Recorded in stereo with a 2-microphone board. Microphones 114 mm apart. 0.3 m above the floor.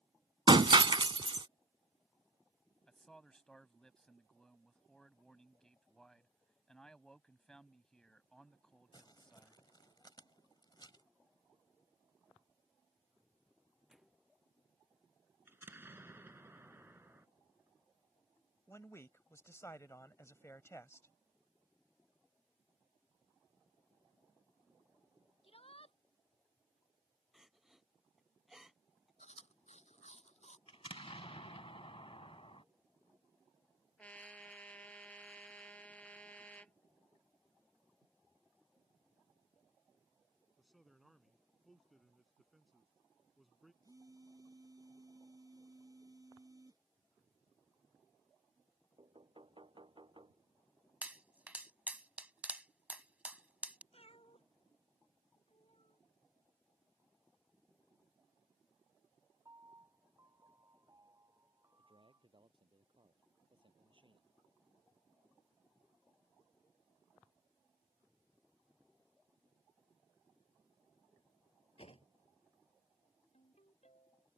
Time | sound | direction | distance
0.5 | breaking glass | 45° right (ahead or behind) | ?
2.9 | a man speaking | 5° left (ahead or behind) | ?
8.9 | crumpling | 40° left (ahead or behind) | ?
13.9 | a microwave | 5° right (ahead or behind) | ?
15.5 | an explosion | 20° right (ahead or behind) | ?
18.7 | a man speaking | 25° left (ahead or behind) | ?
25.4 | a shout | 60° left (ahead or behind) | ?
27.3 | crying | 5° right (ahead or behind) | ?
29.2 | chewing | 85° left | ?
30.7 | an explosion | 55° left (ahead or behind) | ?
34.0 | a trumpet | 10° left (ahead or behind) | ?
40.6 | a man speaking | centre (ahead or behind) | ?
43.8 | a phone buzzing | 30° right (ahead or behind) | ?
49.0 | knocking | 45° right (ahead or behind) | ?
51.0 | a pop | 15° right (ahead or behind) | ?
53.9 | a cat meowing | 60° left (ahead or behind) | ?
59.5 | a piano | 25° right (ahead or behind) | ?
61.8 | a man speaking | 45° right (ahead or behind) | ?
71.8 | a drawer | 60° left (ahead or behind) | ?
73.3 | a ringtone | 70° left (ahead or behind) | ?